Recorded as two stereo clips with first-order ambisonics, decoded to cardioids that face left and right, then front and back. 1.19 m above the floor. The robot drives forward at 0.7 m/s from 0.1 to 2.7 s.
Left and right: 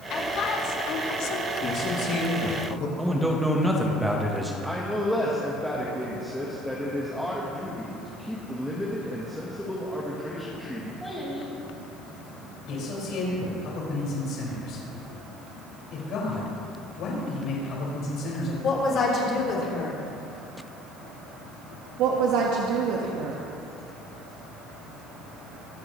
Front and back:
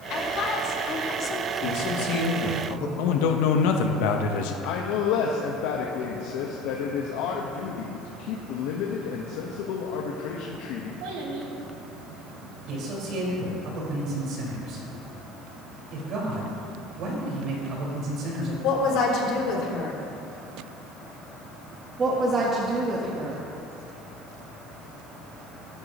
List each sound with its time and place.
0.1 s a man speaking: 40° left, 1.9 m; by 1.5 s 70° left, 1.4 m
1.6 s a man speaking: 35° left, 3 m; by 2.9 s 45° left, 2.5 m
3.0 s a man speaking: straight ahead, 1.2 m
4.6 s a man speaking: 5° left, 1.4 m
11.0 s a child speaking: 175° left, 4 m
12.7 s a man speaking: 135° left, 5.5 m
18.6 s a woman speaking: 35° left, 4 m
22.0 s a woman speaking: 115° right, 1.5 m